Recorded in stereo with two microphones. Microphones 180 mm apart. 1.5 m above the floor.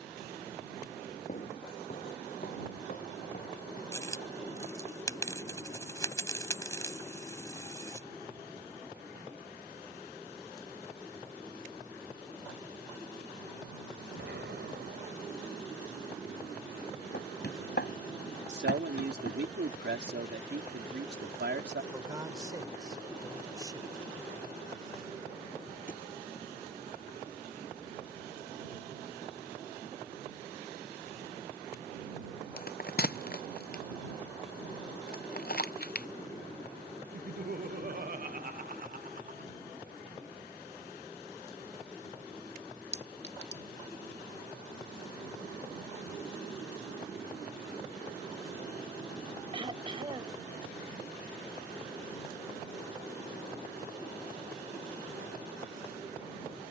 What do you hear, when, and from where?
1.3 s footsteps: 45° left (ahead or behind); by 3.8 s 50° left (ahead or behind)
3.9 s a dropped coin: 20° left (ahead or behind)
14.1 s an explosion: 80° right
17.1 s knocking: 70° left (ahead or behind)
18.5 s a man speaking: 75° right (ahead or behind)
21.9 s a man speaking: 20° right (ahead or behind)
25.9 s a thud: 45° left (ahead or behind)
32.6 s a bell: 60° left (ahead or behind)
37.1 s laughter: 55° right (ahead or behind)
42.9 s a clink: 75° left (ahead or behind)
49.5 s throat clearing: 30° right (ahead or behind)